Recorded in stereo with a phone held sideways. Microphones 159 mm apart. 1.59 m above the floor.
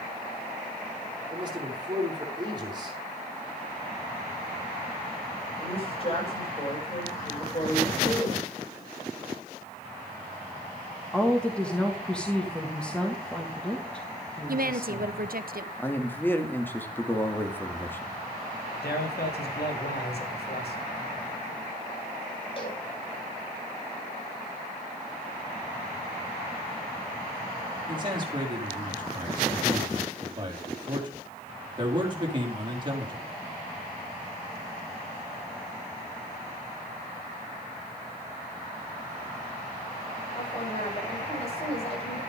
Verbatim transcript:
It must have been floating for ages. Missus Jackson's boyfriend before he was killed. All that does not proceed from himself, I predict. Humanity would have rejected it. I am very anxious to go away from Russia. Darren felt his blood rise at the flask. It sounds great that he was trying to provide a fortune. Their words became unintelligible. I'll phone her, but I'll come as soon as I can.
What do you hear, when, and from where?
1.3 s a man speaking: 25° right (ahead or behind), 5.5 m
5.6 s a woman speaking: 40° left (ahead or behind), 7 m
11.1 s a woman speaking: 5° left (ahead or behind), 2 m
14.5 s a woman speaking: 65° right (ahead or behind), 1.1 m
15.8 s a man speaking: 15° left (ahead or behind), 2.5 m
18.8 s a man speaking: 85° left, 4 m
22.6 s a cowbell: 35° left (ahead or behind), 9 m
27.9 s a man speaking: 30° right (ahead or behind), 4.5 m
40.4 s a woman speaking: 45° left (ahead or behind), 8.5 m